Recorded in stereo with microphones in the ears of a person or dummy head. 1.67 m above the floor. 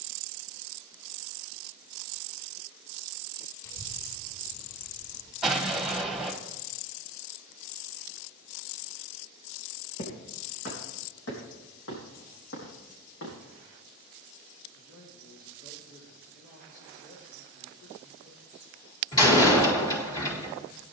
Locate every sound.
3.6 s a child speaking: 15° left (ahead or behind), 2.0 m; by 5.3 s 35° left (ahead or behind), 3.5 m
5.4 s an explosion: centre (ahead or behind), 1.5 m
10.0 s footsteps: 60° left (ahead or behind), 3.5 m; by 13.3 s 65° left (ahead or behind), 5.5 m
14.8 s a man speaking: 80° left, 2.5 m
19.1 s a door slam: 25° left (ahead or behind), 3.5 m